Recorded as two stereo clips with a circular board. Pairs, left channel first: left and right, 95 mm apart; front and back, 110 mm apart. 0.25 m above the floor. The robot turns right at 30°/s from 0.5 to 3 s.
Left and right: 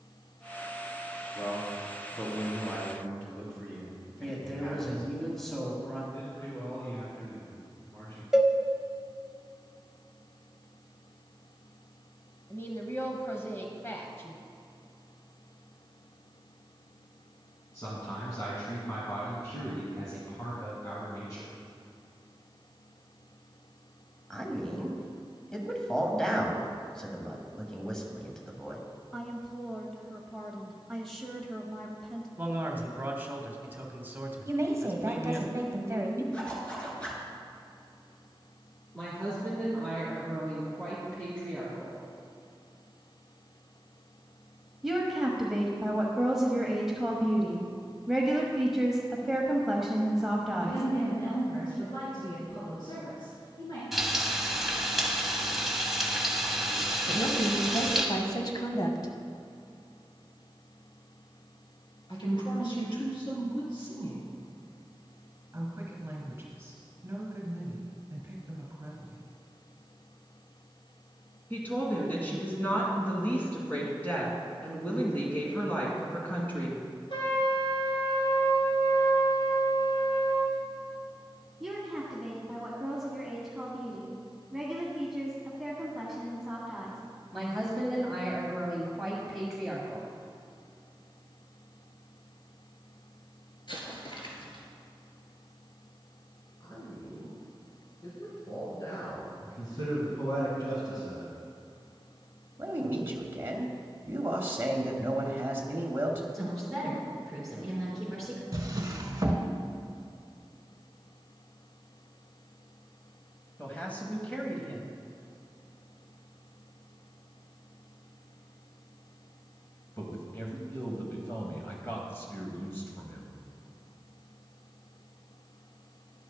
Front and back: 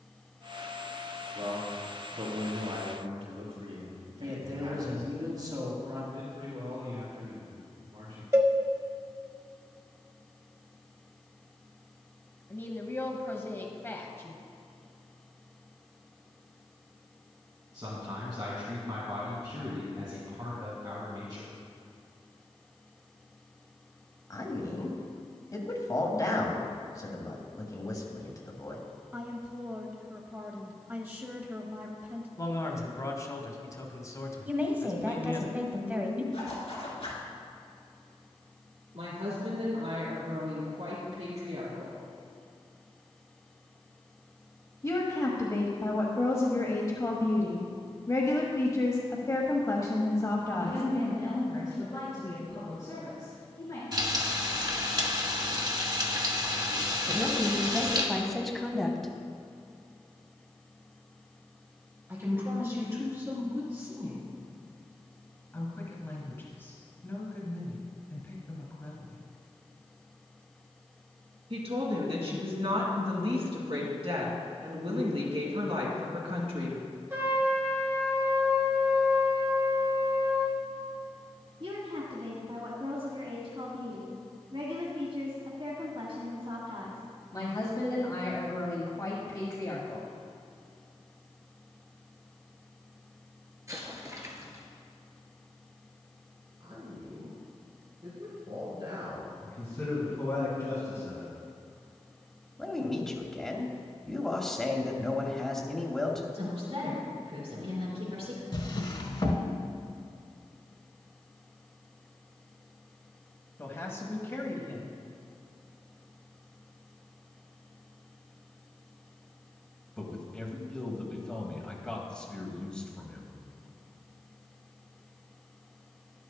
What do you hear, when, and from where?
1.4 s a man speaking: 115° left, 3.5 m; by 5.0 s 165° left, 3.5 m
4.2 s a man speaking: 175° left, 1.8 m
6.1 s a man speaking: 150° left, 4 m
8.3 s a cowbell: 165° right, 0.8 m
12.5 s a woman speaking: 45° left, 1.1 m
17.7 s a man speaking: 135° left, 2 m
24.3 s a man speaking: 10° left, 1.5 m
29.1 s a woman speaking: 170° left, 0.9 m
32.4 s a man speaking: 35° right, 1.3 m
34.5 s a woman speaking: 115° right, 1.4 m
36.3 s a zipper: 15° left, 2.5 m
38.9 s a woman speaking: 165° left, 3.5 m
44.8 s a woman speaking: 5° right, 1.1 m
50.5 s a woman speaking: 55° left, 3 m
53.9 s frying: 175° right, 1.3 m
57.1 s a woman speaking: 85° left, 1.2 m
62.1 s a woman speaking: 115° left, 3.5 m
65.5 s a woman speaking: 55° right, 1.8 m
71.5 s a woman speaking: 160° left, 2.5 m
77.1 s a trumpet: 110° left, 3 m
81.6 s a woman speaking: 175° right, 1.6 m
87.3 s a woman speaking: straight ahead, 1.6 m
93.7 s an explosion: 120° left, 1.7 m
96.6 s a man speaking: 135° left, 2.5 m
99.4 s a man speaking: 55° left, 2 m
102.6 s a man speaking: 80° right, 1.0 m
106.3 s a woman speaking: 175° left, 3.5 m
108.5 s a drawer: 40° right, 1.1 m
113.6 s a man speaking: 35° left, 1.6 m
120.0 s a man speaking: 70° left, 1.6 m